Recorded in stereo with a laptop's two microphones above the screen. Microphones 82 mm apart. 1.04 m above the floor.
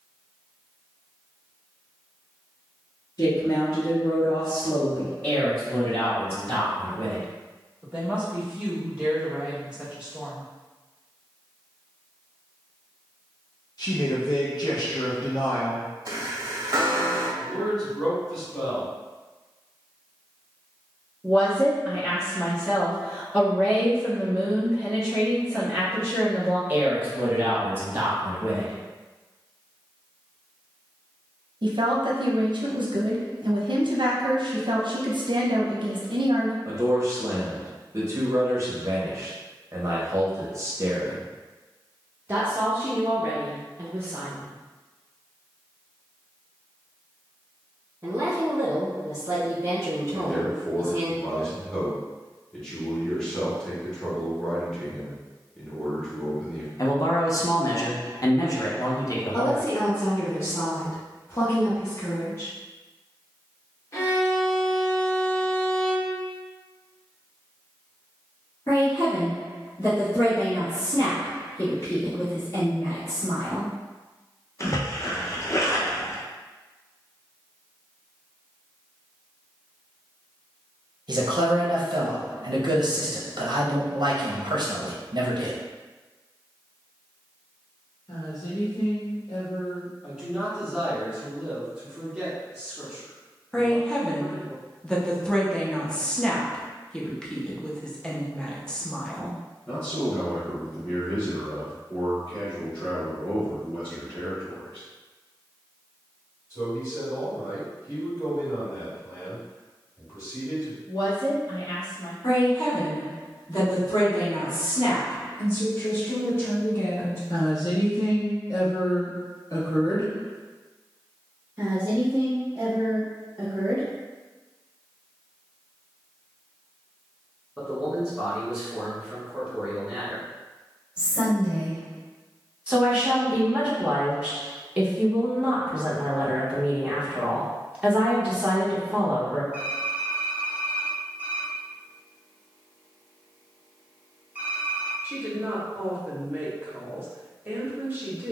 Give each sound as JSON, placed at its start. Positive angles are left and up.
{"t": 3.2, "sound": "a woman speaking", "side_deg": 50, "distance_m": 0.9}
{"t": 5.2, "sound": "a man speaking", "side_deg": 15, "distance_m": 1.6}
{"t": 7.8, "sound": "a woman speaking", "side_deg": -15, "distance_m": 1.4}
{"t": 13.8, "sound": "a man speaking", "side_deg": 55, "distance_m": 0.6}
{"t": 16.1, "sound": "a chime", "side_deg": -45, "distance_m": 0.6}
{"t": 17.4, "sound": "a man speaking", "side_deg": 5, "distance_m": 1.9}
{"t": 21.2, "sound": "a woman speaking", "side_deg": 0, "distance_m": 1.0}
{"t": 26.7, "sound": "a man speaking", "side_deg": -25, "distance_m": 0.7}
{"t": 31.6, "sound": "a woman speaking", "side_deg": -75, "distance_m": 0.6}
{"t": 36.6, "sound": "a man speaking", "side_deg": -35, "distance_m": 0.9}
{"t": 42.3, "sound": "a woman speaking", "side_deg": -25, "distance_m": 0.5}
{"t": 48.0, "sound": "a woman speaking", "side_deg": -40, "distance_m": 0.8}
{"t": 50.1, "sound": "a man speaking", "side_deg": 5, "distance_m": 0.9}
{"t": 56.8, "sound": "a man speaking", "side_deg": 45, "distance_m": 0.5}
{"t": 59.3, "sound": "a woman speaking", "side_deg": 35, "distance_m": 0.7}
{"t": 63.9, "sound": "a violin", "side_deg": 35, "distance_m": 1.0}
{"t": 68.7, "sound": "a woman speaking", "side_deg": 45, "distance_m": 1.1}
{"t": 74.6, "sound": "a splash", "side_deg": 40, "distance_m": 0.5}
{"t": 81.1, "sound": "a man speaking", "side_deg": -60, "distance_m": 0.6}
{"t": 88.1, "sound": "a woman speaking", "side_deg": 55, "distance_m": 1.0}
{"t": 90.0, "sound": "a man speaking", "side_deg": -5, "distance_m": 1.3}
{"t": 93.5, "sound": "a woman speaking", "side_deg": 10, "distance_m": 0.5}
{"t": 99.7, "sound": "a man speaking", "side_deg": 25, "distance_m": 0.8}
{"t": 106.5, "sound": "a man speaking", "side_deg": 45, "distance_m": 1.8}
{"t": 110.9, "sound": "a woman speaking", "side_deg": 60, "distance_m": 0.8}
{"t": 112.2, "sound": "a woman speaking", "side_deg": 55, "distance_m": 1.4}
{"t": 115.4, "sound": "a woman speaking", "side_deg": 25, "distance_m": 1.0}
{"t": 117.3, "sound": "a woman speaking", "side_deg": 45, "distance_m": 0.9}
{"t": 121.6, "sound": "a woman speaking", "side_deg": -25, "distance_m": 1.0}
{"t": 127.6, "sound": "a man speaking", "side_deg": -5, "distance_m": 1.3}
{"t": 131.0, "sound": "a woman speaking", "side_deg": -10, "distance_m": 1.5}
{"t": 132.7, "sound": "a woman speaking", "side_deg": -15, "distance_m": 1.0}
{"t": 139.5, "sound": "typing on a keyboard", "side_deg": -20, "distance_m": 1.4}
{"t": 145.0, "sound": "a woman speaking", "side_deg": -25, "distance_m": 0.8}